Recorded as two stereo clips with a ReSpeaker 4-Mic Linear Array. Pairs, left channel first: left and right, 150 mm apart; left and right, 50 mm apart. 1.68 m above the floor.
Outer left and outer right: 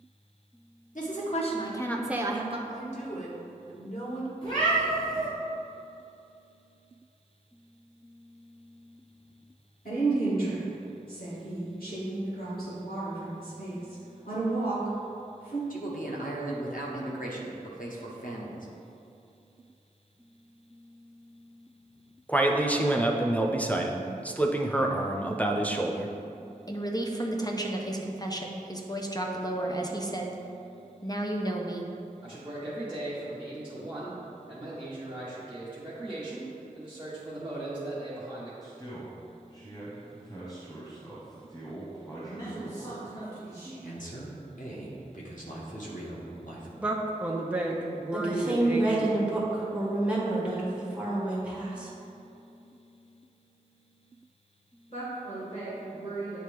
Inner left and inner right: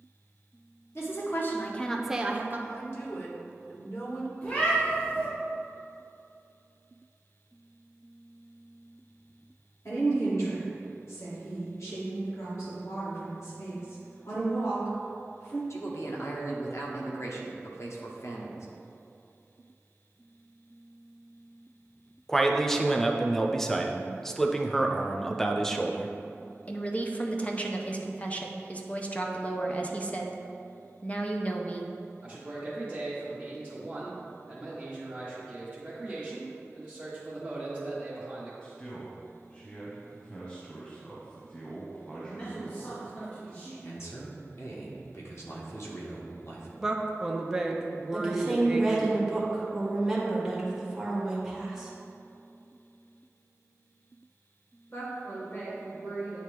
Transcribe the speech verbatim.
This is a question I cannot say I have. I do it, but no one. An Indian trick, said he, shaking the drops of water from his face. On a walk. You will be in Ireland without immigration, a place for families. Quietly, she went up and knelt beside him, slipping her arm about his shoulder. In relief from the tension of his confession, his voice dropped lower as he said, "Now you know me. I should work every day from eight to one, and my leisure I should give to recreation and to search for the motives that lay behind it." Still, she had to confess to herself that the old pleasures of Answer A, because life is real. Life. Buck on the bank. Like a thing read in a book or remembered out of the faraway past. Buck on the bank, worried and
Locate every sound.
0.9 s a woman speaking: 60° left (ahead or behind), 1.1 m; by 2.6 s 40° right (ahead or behind), 0.7 m
2.7 s a woman speaking: 50° left (ahead or behind), 1.3 m
4.4 s a cat meowing: 35° left (ahead or behind), 1.6 m
9.8 s a woman speaking: 85° left, 2 m
15.7 s a man speaking: 65° left (ahead or behind), 1.0 m
22.3 s a man speaking: 10° left (ahead or behind), 0.5 m
26.7 s a woman speaking: 25° left (ahead or behind), 0.6 m
32.2 s a man speaking: 5° right (ahead or behind), 1.2 m
38.6 s a man speaking: 25° left (ahead or behind), 0.9 m
42.2 s a man speaking: 45° left (ahead or behind), 2.0 m
43.8 s a man speaking: 60° left (ahead or behind), 1.2 m
46.8 s a woman speaking: 10° right (ahead or behind), 0.5 m
48.1 s a woman speaking: 5° right (ahead or behind), 1.4 m
54.9 s a woman speaking: 50° left (ahead or behind), 1.3 m